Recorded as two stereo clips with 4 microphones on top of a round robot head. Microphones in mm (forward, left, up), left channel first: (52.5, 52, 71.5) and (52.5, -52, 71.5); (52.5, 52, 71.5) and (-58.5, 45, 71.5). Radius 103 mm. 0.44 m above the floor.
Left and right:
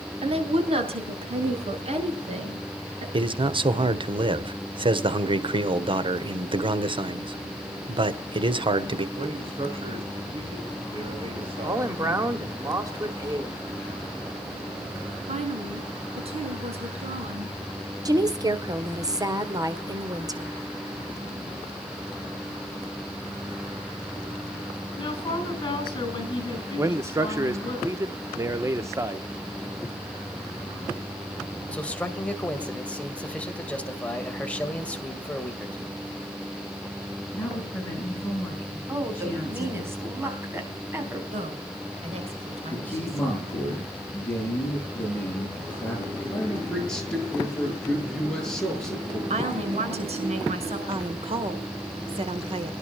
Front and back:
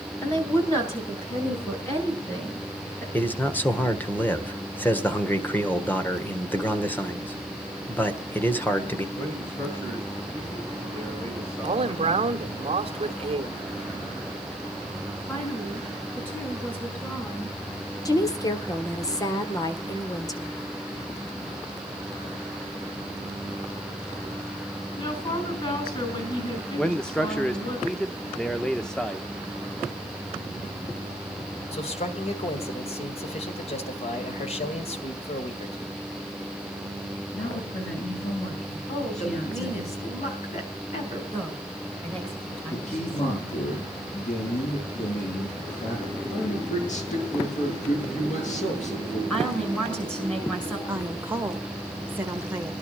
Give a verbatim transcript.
and they would not take a penny for anything. It is not so hard to live, says the hungry Creole daughter in The Grande Signs, but it is hard to be. All embrowned and lost with gay. Finally, the two uncles were gone. Jimmy Scarecrow led a sad life in the winter. Now, Farmer Bowser, when he had when the structure is completed, they are laid aside. So striking a coincidence seemed sufficient to justify a Herschelian sweep for a week or two. That would prevent me from working. Oh, the meanest luck that ever was. Keep Monster getting the meeting. I reached strictly for good U S sources. I only wanted to make myself. I am called, said Uncle.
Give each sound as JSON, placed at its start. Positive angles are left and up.
{"t": 0.2, "sound": "a woman speaking", "azimuth_deg": -65, "distance_m": 3.0}
{"t": 3.1, "sound": "a man speaking", "azimuth_deg": -70, "distance_m": 1.6}
{"t": 9.2, "sound": "a man speaking", "azimuth_deg": -65, "distance_m": 3.5}
{"t": 11.6, "sound": "a man speaking", "azimuth_deg": -150, "distance_m": 1.7}
{"t": 15.3, "sound": "a woman speaking", "azimuth_deg": -75, "distance_m": 5.5}
{"t": 18.1, "sound": "a woman speaking", "azimuth_deg": -50, "distance_m": 1.9}
{"t": 25.0, "sound": "a woman speaking", "azimuth_deg": 45, "distance_m": 7.0}
{"t": 26.8, "sound": "a man speaking", "azimuth_deg": -75, "distance_m": 0.9}
{"t": 31.7, "sound": "a man speaking", "azimuth_deg": 15, "distance_m": 2.0}
{"t": 37.3, "sound": "a woman speaking", "azimuth_deg": 20, "distance_m": 5.0}
{"t": 38.9, "sound": "a woman speaking", "azimuth_deg": -25, "distance_m": 4.5}
{"t": 41.3, "sound": "a woman speaking", "azimuth_deg": -75, "distance_m": 6.5}
{"t": 42.7, "sound": "a man speaking", "azimuth_deg": 15, "distance_m": 8.0}
{"t": 46.3, "sound": "a man speaking", "azimuth_deg": 5, "distance_m": 8.0}
{"t": 49.3, "sound": "a woman speaking", "azimuth_deg": -80, "distance_m": 6.0}
{"t": 50.9, "sound": "a woman speaking", "azimuth_deg": -105, "distance_m": 1.5}